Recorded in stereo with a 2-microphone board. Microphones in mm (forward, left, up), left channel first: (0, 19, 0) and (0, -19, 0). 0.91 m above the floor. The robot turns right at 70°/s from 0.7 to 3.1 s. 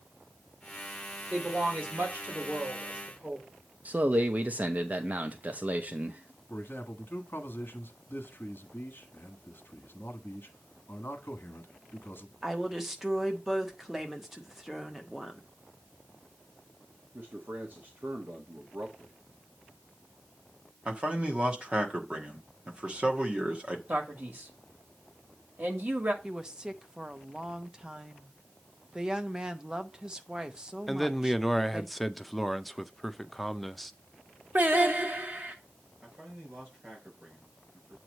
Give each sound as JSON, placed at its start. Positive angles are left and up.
{"t": 1.3, "sound": "a woman speaking", "azimuth_deg": -140, "distance_m": 3.0}
{"t": 3.9, "sound": "a man speaking", "side_deg": -45, "distance_m": 0.7}
{"t": 6.5, "sound": "a man speaking", "side_deg": 75, "distance_m": 1.4}
{"t": 12.4, "sound": "a woman speaking", "side_deg": -5, "distance_m": 1.3}
{"t": 17.1, "sound": "a man speaking", "side_deg": -55, "distance_m": 1.3}
{"t": 20.9, "sound": "a man speaking", "side_deg": -30, "distance_m": 1.4}
{"t": 23.9, "sound": "a man speaking", "side_deg": -60, "distance_m": 1.5}
{"t": 26.2, "sound": "a woman speaking", "side_deg": -15, "distance_m": 0.8}
{"t": 30.9, "sound": "a man speaking", "side_deg": 0, "distance_m": 0.5}
{"t": 34.5, "sound": "singing", "side_deg": -60, "distance_m": 1.3}
{"t": 36.0, "sound": "a man speaking", "side_deg": -15, "distance_m": 5.0}